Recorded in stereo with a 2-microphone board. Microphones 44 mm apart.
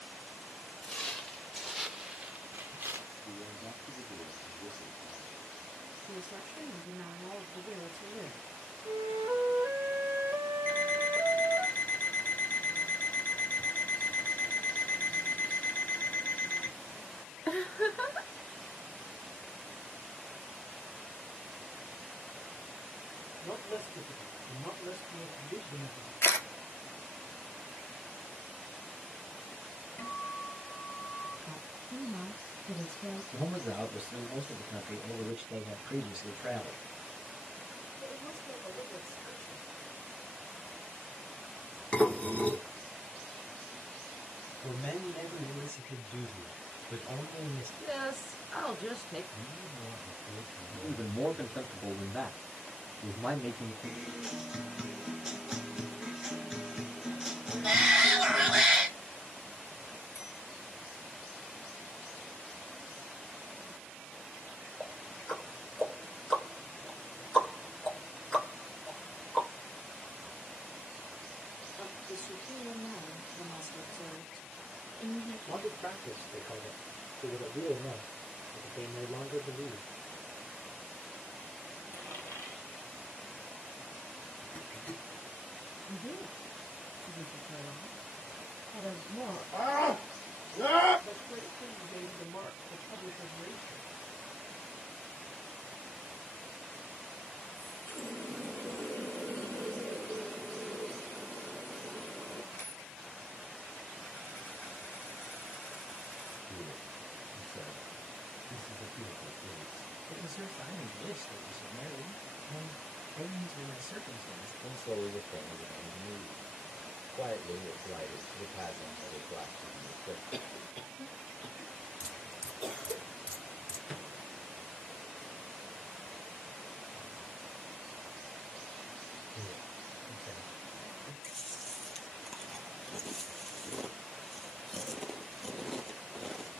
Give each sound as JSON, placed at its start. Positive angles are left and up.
{"t": 0.8, "sound": "footsteps", "side_deg": 20, "distance_m": 1.4}
{"t": 3.2, "sound": "a man speaking", "side_deg": 20, "distance_m": 2.5}
{"t": 6.1, "sound": "a woman speaking", "side_deg": -30, "distance_m": 1.6}
{"t": 8.8, "sound": "a flute", "side_deg": -60, "distance_m": 0.6}
{"t": 10.7, "sound": "an alarm clock", "side_deg": 45, "distance_m": 1.1}
{"t": 17.5, "sound": "a giggle", "side_deg": 25, "distance_m": 0.7}
{"t": 23.4, "sound": "a man speaking", "side_deg": 50, "distance_m": 2.5}
{"t": 26.2, "sound": "a camera shutter", "side_deg": 70, "distance_m": 0.6}
{"t": 30.0, "sound": "a guitar", "side_deg": 50, "distance_m": 1.8}
{"t": 31.5, "sound": "a woman speaking", "side_deg": 10, "distance_m": 1.6}
{"t": 33.3, "sound": "a man speaking", "side_deg": -20, "distance_m": 1.4}
{"t": 38.0, "sound": "a woman speaking", "side_deg": 15, "distance_m": 2.0}
{"t": 41.9, "sound": "dishes clattering", "side_deg": 30, "distance_m": 1.0}
{"t": 44.6, "sound": "a man speaking", "side_deg": 30, "distance_m": 2.5}
{"t": 47.8, "sound": "a woman speaking", "side_deg": 0, "distance_m": 1.1}
{"t": 49.3, "sound": "a man speaking", "side_deg": 25, "distance_m": 1.6}
{"t": 50.7, "sound": "a man speaking", "side_deg": 5, "distance_m": 1.1}
{"t": 53.8, "sound": "a guitar", "side_deg": -15, "distance_m": 0.7}
{"t": 57.6, "sound": "a shout", "side_deg": -10, "distance_m": 1.9}
{"t": 60.1, "sound": "a bell", "side_deg": 50, "distance_m": 2.0}
{"t": 64.8, "sound": "ticking", "side_deg": 20, "distance_m": 1.5}
{"t": 71.8, "sound": "a woman speaking", "side_deg": 30, "distance_m": 2.0}
{"t": 75.5, "sound": "a man speaking", "side_deg": 45, "distance_m": 2.5}
{"t": 81.9, "sound": "a dropped coin", "side_deg": 70, "distance_m": 1.5}
{"t": 84.4, "sound": "a zipper", "side_deg": 35, "distance_m": 2.5}
{"t": 85.9, "sound": "a woman speaking", "side_deg": 35, "distance_m": 1.5}
{"t": 89.5, "sound": "a scream", "side_deg": 40, "distance_m": 2.0}
{"t": 91.0, "sound": "a woman speaking", "side_deg": 45, "distance_m": 2.5}
{"t": 97.6, "sound": "a running tap", "side_deg": 55, "distance_m": 1.7}
{"t": 102.5, "sound": "a dropped coin", "side_deg": 55, "distance_m": 2.0}
{"t": 106.5, "sound": "a man speaking", "side_deg": 20, "distance_m": 1.6}
{"t": 110.1, "sound": "a man speaking", "side_deg": -15, "distance_m": 1.6}
{"t": 114.6, "sound": "a man speaking", "side_deg": 35, "distance_m": 2.5}
{"t": 120.3, "sound": "a cough", "side_deg": 25, "distance_m": 1.5}
{"t": 122.0, "sound": "dripping", "side_deg": 35, "distance_m": 2.0}
{"t": 123.9, "sound": "a microwave", "side_deg": -10, "distance_m": 1.2}
{"t": 129.3, "sound": "a man speaking", "side_deg": 25, "distance_m": 1.6}
{"t": 131.2, "sound": "chewing", "side_deg": 10, "distance_m": 0.6}